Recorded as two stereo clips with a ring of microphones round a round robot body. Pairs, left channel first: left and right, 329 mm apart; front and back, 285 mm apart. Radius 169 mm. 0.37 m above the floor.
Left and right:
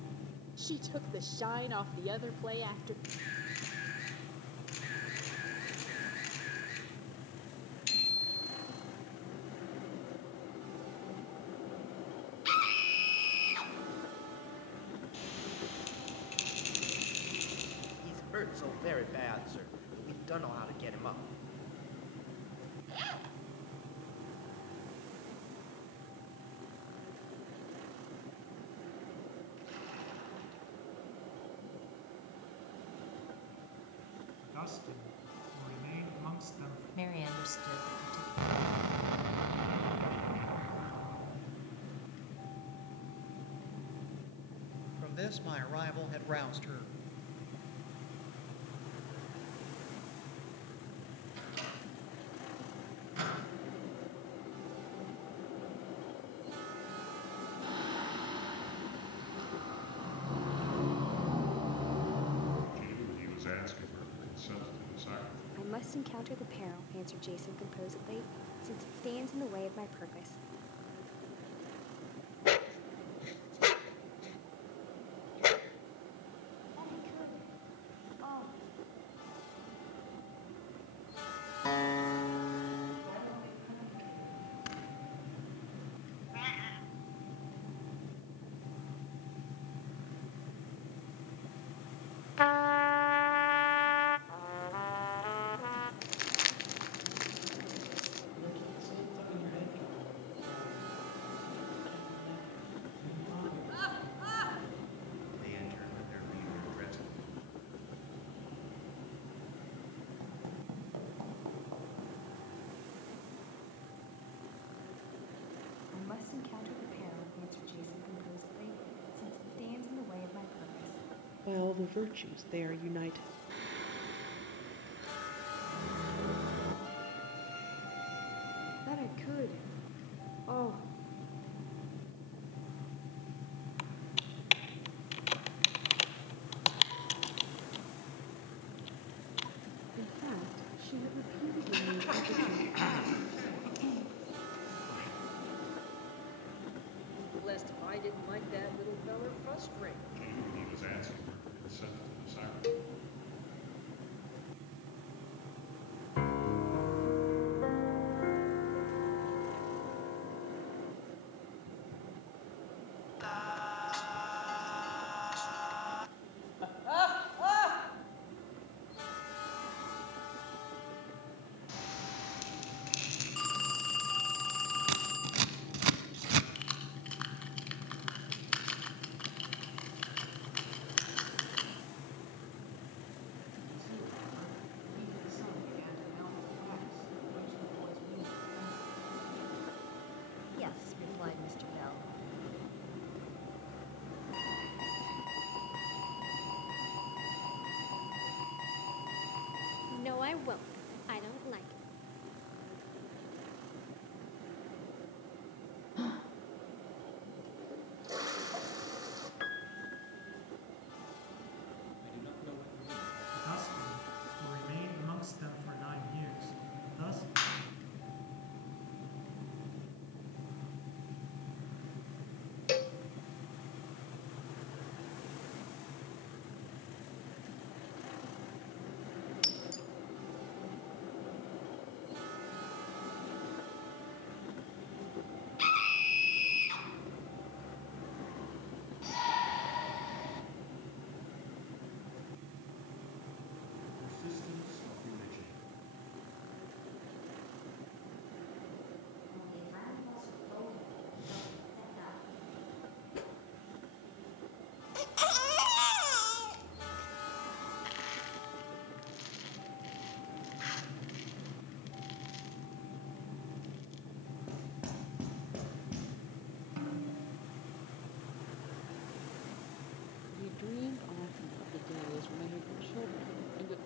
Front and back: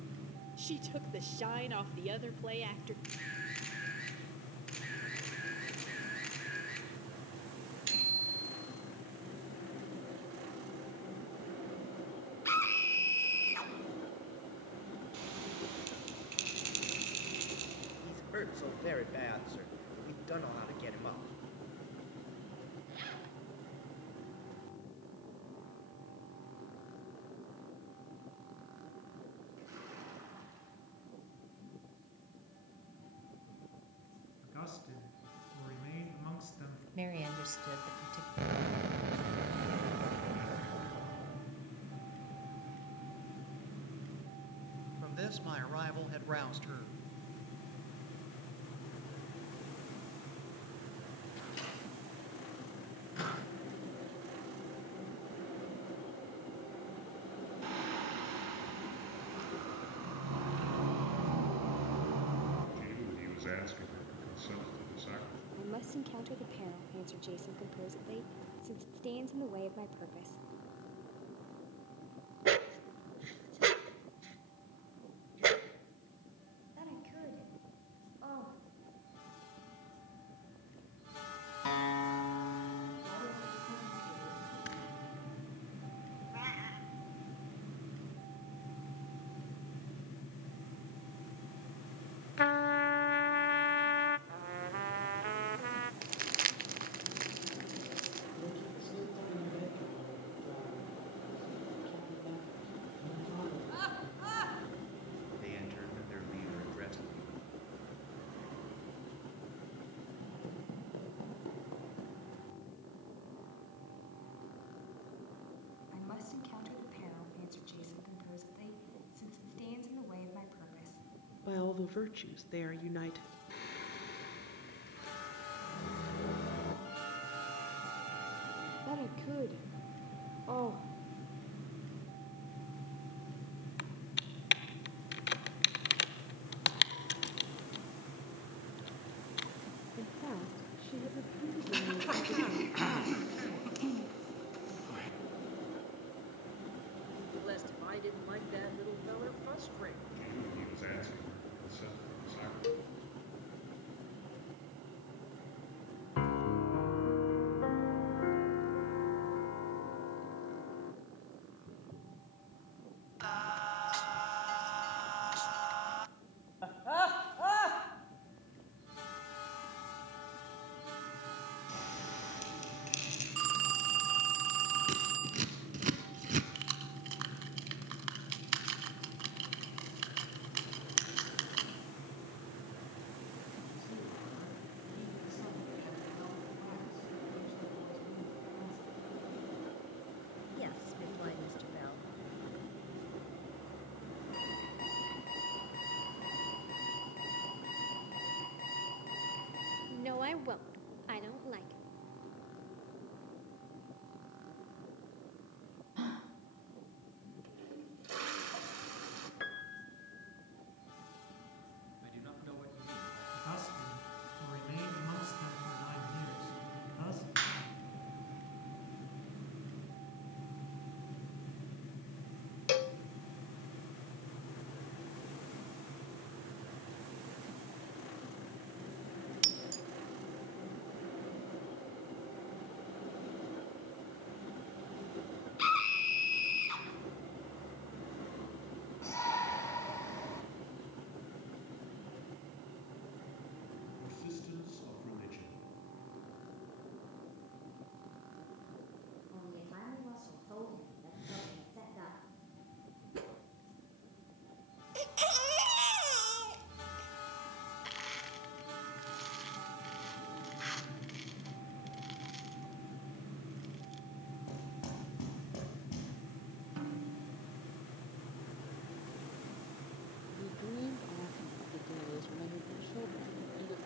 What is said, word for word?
She took the shine off the other play actor. He's hurt so very bad, sir. We don't know how to get him up. Dustin will remain amongst them. Mary understood the particular. From this, my arrival had roused her. Asking for consent to the sacrament. I must encounter the peril, answered Jason composedly, since it stands in the way of my purpose. And it could. Oh. Working at the same time in your head, Conway, growled the doctor. Captain Matthews, Major Conway. They entered, their leader addressed them. I must encounter the peril, answered Jason composedly, since it stands in the way of my purpose. By all the virtues, they are united. That I could. Oh. In fact, she had repeatedly made everything Blessed if I didn't like that little feller frustrate. She knew he was asking her to consent to the sacrament. Me too, Robert. Keith and his son began to count the wax to reach the boy's wounds with pencils. Yes, replied Mister Bell. No, I won't. I don't like it. I do not know what you mean by Dustin will remain amongst them for nine years. Thus, the persistence of religion. Only a tiny muscle told him that he had to accept that. But he dreamed often of the days when they had been children, and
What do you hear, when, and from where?
0.6 s a woman speaking: 155° right, 0.8 m
3.0 s a camera shutter: 85° left, 5 m
7.9 s a bicycle bell: 130° left, 4 m
12.4 s a scream: 80° left, 2.5 m
15.1 s a bell: 160° left, 5 m
18.0 s a man speaking: 45° left, 1.7 m
22.9 s a zipper: 115° right, 1.1 m
29.6 s a splash: 100° right, 4.5 m
34.4 s a man speaking: 55° right, 3.5 m
37.0 s a woman speaking: 120° left, 2 m
38.4 s an explosion: 120° right, 1.2 m
45.0 s a man speaking: 150° left, 2 m
51.4 s a microwave: 55° right, 9 m
57.6 s singing: 165° right, 3 m
62.8 s a man speaking: 130° left, 7 m
65.5 s a woman speaking: straight behind, 0.9 m
72.5 s a dog barking: 135° left, 0.9 m
76.8 s a woman speaking: 120° right, 3 m
81.7 s a guitar: 10° left, 3.5 m
83.0 s a woman speaking: 70° right, 9.5 m
84.7 s snoring: 50° left, 4 m
86.3 s a cat meowing: 100° left, 1.7 m
92.4 s a trumpet: 60° left, 0.5 m
94.3 s a trumpet: 160° left, 0.6 m
96.0 s crumpling: 135° left, 0.7 m
98.4 s a man speaking: 75° left, 10 m
103.5 s a scream: 140° right, 4.5 m
105.4 s a man speaking: 95° left, 7.5 m
110.2 s footsteps: 55° right, 6.5 m; by 112.1 s 50° right, 5 m
115.9 s a woman speaking: 5° left, 3.5 m
121.5 s a woman speaking: 35° right, 1.0 m
123.5 s singing: 45° right, 1.6 m
126.8 s a violin: 70° right, 8.5 m
128.9 s a woman speaking: 120° left, 1.5 m
133.8 s typing on a keyboard: 30° left, 1.0 m
140.0 s a woman speaking: 85° right, 1.1 m
141.6 s throat clearing: 90° left, 3 m
147.4 s a woman speaking: 145° left, 2.5 m
150.2 s a man speaking: 50° left, 8 m
152.6 s a cowbell: 30° left, 1.3 m
156.2 s a piano: 35° left, 0.5 m
161.7 s tapping: 115° right, 4 m
163.2 s singing: straight behind, 0.7 m
166.6 s a scream: 80° left, 3.5 m
171.7 s a bell: 65° left, 5.5 m
173.4 s a phone ringing: straight behind, 0.5 m
174.9 s scissors: 110° right, 1.1 m
176.6 s keys jangling: 175° left, 2 m
183.6 s a man speaking: 45° right, 5 m
190.6 s a woman speaking: 45° left, 1.9 m
194.3 s an alarm clock: 60° left, 9 m
199.9 s a woman speaking: 140° left, 1.1 m
206.0 s a gasp: 170° left, 9 m
207.4 s a toilet flushing: 165° right, 2.5 m
209.4 s a piano: 45° left, 2 m
212.0 s a man speaking: 165° left, 5.5 m
213.3 s a man speaking: 40° right, 4 m
217.4 s a clap: 130° left, 4 m
222.7 s a cowbell: 25° left, 0.8 m
229.4 s breaking glass: 175° left, 0.8 m
235.6 s a scream: 20° left, 5 m
239.0 s a shout: 80° left, 4 m
243.9 s a man speaking: 35° right, 7.5 m
249.3 s a woman speaking: 100° left, 6 m
251.1 s a whoosh: 50° left, 6.5 m
253.1 s a whoosh: 140° left, 3 m
254.9 s a baby crying: 115° left, 2.0 m
257.8 s crushing: 90° left, 2.5 m
264.5 s knocking: 5° right, 9 m
266.8 s a snare drum: 130° right, 4.5 m
270.3 s a woman speaking: 45° left, 0.8 m